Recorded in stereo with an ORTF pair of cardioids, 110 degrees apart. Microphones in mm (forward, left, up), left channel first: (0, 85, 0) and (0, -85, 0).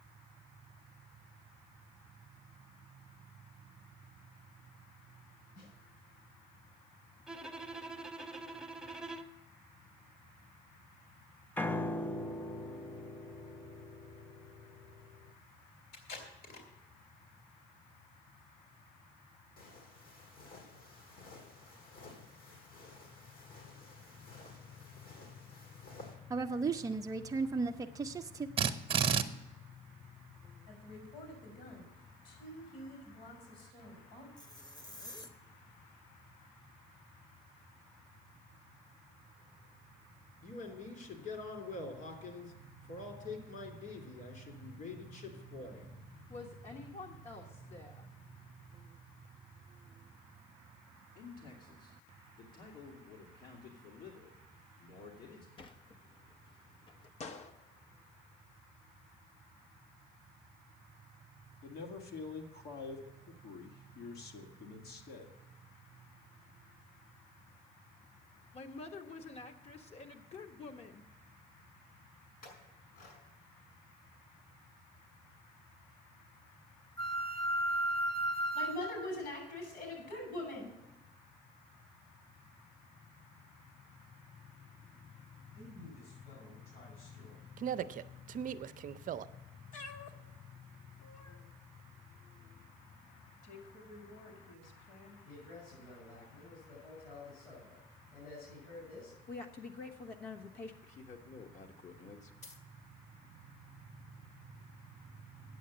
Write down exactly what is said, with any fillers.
A revolution is a return from the fictitious to... At the report of the gun, two huge blocks of stone all... You and me should get on well, Hawkins, for I'll take my Navy. I should be rated ship's boy. Was anyone else there? In Texas, the title would have counted for little, nor did it. The never-failing cry of Hickory here served them instead. My mother was an actress and a good woman. My mother was an actress and a good woman. They knew this fellow would try to steal Connecticut to meet with King Philip. We ought to be grateful that none of the patients... He had no adequate answer.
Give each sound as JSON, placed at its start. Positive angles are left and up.
{"t": 5.5, "sound": "a snare drum", "azimuth_deg": 70, "distance_m": 7.5}
{"t": 7.3, "sound": "a violin", "azimuth_deg": 0, "distance_m": 1.1}
{"t": 11.6, "sound": "a piano", "azimuth_deg": 10, "distance_m": 0.6}
{"t": 15.9, "sound": "tape being pulled", "azimuth_deg": 65, "distance_m": 3.5}
{"t": 19.6, "sound": "footsteps", "azimuth_deg": 70, "distance_m": 3.0}
{"t": 26.3, "sound": "a woman speaking", "azimuth_deg": -20, "distance_m": 0.5}
{"t": 28.6, "sound": "a drill", "azimuth_deg": -35, "distance_m": 1.0}
{"t": 30.7, "sound": "a woman speaking", "azimuth_deg": 70, "distance_m": 5.0}
{"t": 34.4, "sound": "a zipper", "azimuth_deg": 20, "distance_m": 1.2}
{"t": 40.4, "sound": "a man speaking", "azimuth_deg": 55, "distance_m": 3.5}
{"t": 46.3, "sound": "a woman speaking", "azimuth_deg": 40, "distance_m": 1.4}
{"t": 51.1, "sound": "a man speaking", "azimuth_deg": 65, "distance_m": 2.5}
{"t": 55.6, "sound": "a sliding door", "azimuth_deg": 30, "distance_m": 0.6}
{"t": 57.2, "sound": "a gunshot", "azimuth_deg": 40, "distance_m": 1.0}
{"t": 61.6, "sound": "a man speaking", "azimuth_deg": 70, "distance_m": 2.0}
{"t": 68.5, "sound": "a woman speaking", "azimuth_deg": 40, "distance_m": 1.3}
{"t": 72.4, "sound": "a clink", "azimuth_deg": 60, "distance_m": 4.5}
{"t": 77.0, "sound": "a flute", "azimuth_deg": 30, "distance_m": 1.6}
{"t": 78.5, "sound": "a woman speaking", "azimuth_deg": 70, "distance_m": 7.5}
{"t": 85.5, "sound": "a man speaking", "azimuth_deg": 70, "distance_m": 6.0}
{"t": 87.6, "sound": "a man speaking", "azimuth_deg": -55, "distance_m": 0.6}
{"t": 89.7, "sound": "a cat meowing", "azimuth_deg": 50, "distance_m": 1.3}
{"t": 93.4, "sound": "a woman speaking", "azimuth_deg": 55, "distance_m": 3.0}
{"t": 95.2, "sound": "a man speaking", "azimuth_deg": 65, "distance_m": 6.0}
{"t": 99.3, "sound": "a woman speaking", "azimuth_deg": 70, "distance_m": 1.3}
{"t": 100.8, "sound": "a man speaking", "azimuth_deg": 45, "distance_m": 1.5}
{"t": 102.4, "sound": "a dropped coin", "azimuth_deg": 40, "distance_m": 1.7}